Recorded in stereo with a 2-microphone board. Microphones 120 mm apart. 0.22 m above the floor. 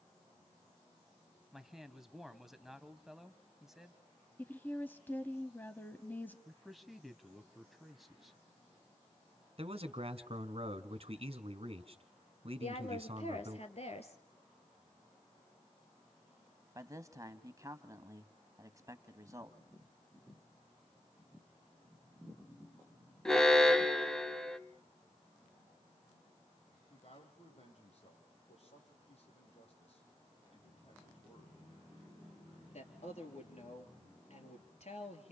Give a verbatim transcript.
My hand was warm, was it not, old fellow? He said. He could hear a steady, rather nasal. We proceeded to look for traces. There was a grass-grown road which we easily reached, leading the to the somber Paris building. Had theirs. By this time, he confidently had expected result. He vowed to avenge himself for such a piece of injustice, and had his word. That other would know, and would tell him.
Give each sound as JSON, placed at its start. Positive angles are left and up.
{"t": 1.5, "sound": "a man speaking", "side_deg": -5, "distance_m": 1.6}
{"t": 4.4, "sound": "a woman speaking", "side_deg": 15, "distance_m": 1.4}
{"t": 6.5, "sound": "a man speaking", "side_deg": 0, "distance_m": 1.5}
{"t": 9.6, "sound": "a man speaking", "side_deg": -55, "distance_m": 1.9}
{"t": 12.6, "sound": "a woman speaking", "side_deg": 55, "distance_m": 3.5}
{"t": 16.8, "sound": "a man speaking", "side_deg": -25, "distance_m": 1.7}
{"t": 23.2, "sound": "an alarm", "side_deg": 5, "distance_m": 1.4}
{"t": 26.9, "sound": "a man speaking", "side_deg": 55, "distance_m": 10.0}
{"t": 32.7, "sound": "a woman speaking", "side_deg": 65, "distance_m": 4.5}